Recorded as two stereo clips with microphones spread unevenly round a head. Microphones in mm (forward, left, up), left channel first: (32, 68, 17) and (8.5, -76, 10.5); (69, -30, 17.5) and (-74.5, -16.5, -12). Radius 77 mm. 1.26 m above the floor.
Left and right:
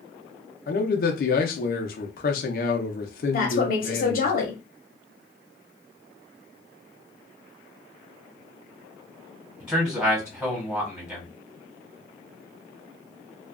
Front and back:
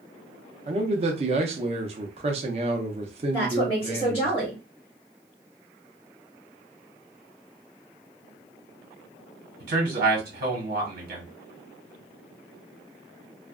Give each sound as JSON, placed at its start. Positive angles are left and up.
{"t": 0.7, "sound": "a man speaking", "azimuth_deg": 120, "distance_m": 0.6}
{"t": 3.3, "sound": "a woman speaking", "azimuth_deg": 75, "distance_m": 0.8}
{"t": 9.6, "sound": "a man speaking", "azimuth_deg": 175, "distance_m": 1.4}